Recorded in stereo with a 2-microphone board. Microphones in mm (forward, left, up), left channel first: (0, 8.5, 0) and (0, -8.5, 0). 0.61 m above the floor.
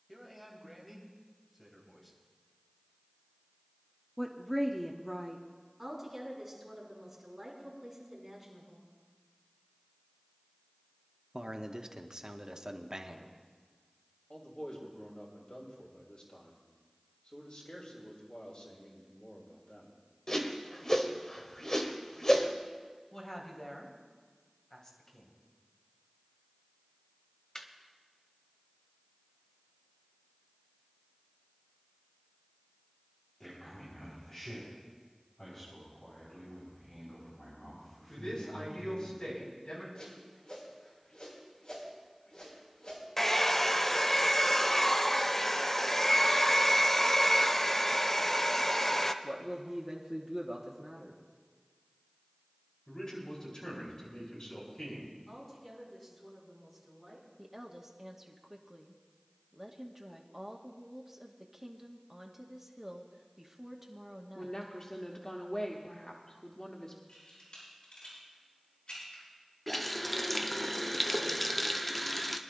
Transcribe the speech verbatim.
"Here I am, Granny," said her voice. What radiant right! Altogether, this is one of the most delightful places imaginable. Far in the distance sounded a sudden bang. All the boys were grown up and done for by this time, so it is scarcely worthwhile saying anything more about them. "What have you there?" asked the king. "They're coming out of the ship," I spoke quietly with my hand over my mouth. To this ideal state, Democrats... What will he eventually do about this matter? Richard was determined to make himself king. Altogether, this is one of the most delightful... The eldest answered quickly. Let him drive all the wolves of the kingdom onto this hill before tomorrow night. When Nackerson had gone away, perhaps, with one of his...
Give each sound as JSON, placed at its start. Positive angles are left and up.
{"t": 0.1, "sound": "a man speaking", "side_deg": -5, "distance_m": 3.0}
{"t": 4.2, "sound": "a woman speaking", "side_deg": 10, "distance_m": 0.8}
{"t": 5.8, "sound": "a woman speaking", "side_deg": -15, "distance_m": 5.0}
{"t": 11.3, "sound": "a man speaking", "side_deg": -40, "distance_m": 0.9}
{"t": 14.3, "sound": "a man speaking", "side_deg": 70, "distance_m": 3.5}
{"t": 20.3, "sound": "a whoosh", "side_deg": 25, "distance_m": 1.1}
{"t": 23.1, "sound": "a woman speaking", "side_deg": 30, "distance_m": 2.5}
{"t": 27.6, "sound": "laughter", "side_deg": 40, "distance_m": 1.5}
{"t": 33.4, "sound": "a man speaking", "side_deg": 25, "distance_m": 4.0}
{"t": 38.1, "sound": "a man speaking", "side_deg": 55, "distance_m": 5.5}
{"t": 40.0, "sound": "a whoosh", "side_deg": 60, "distance_m": 3.5}
{"t": 43.2, "sound": "a hair dryer", "side_deg": 25, "distance_m": 0.5}
{"t": 49.2, "sound": "a man speaking", "side_deg": -20, "distance_m": 1.2}
{"t": 52.9, "sound": "a man speaking", "side_deg": 40, "distance_m": 4.5}
{"t": 55.3, "sound": "a woman speaking", "side_deg": 10, "distance_m": 5.0}
{"t": 57.4, "sound": "a woman speaking", "side_deg": -20, "distance_m": 0.9}
{"t": 64.3, "sound": "a woman speaking", "side_deg": 40, "distance_m": 1.0}
{"t": 67.1, "sound": "a camera shutter", "side_deg": 80, "distance_m": 6.5}
{"t": 69.7, "sound": "a running tap", "side_deg": 5, "distance_m": 0.7}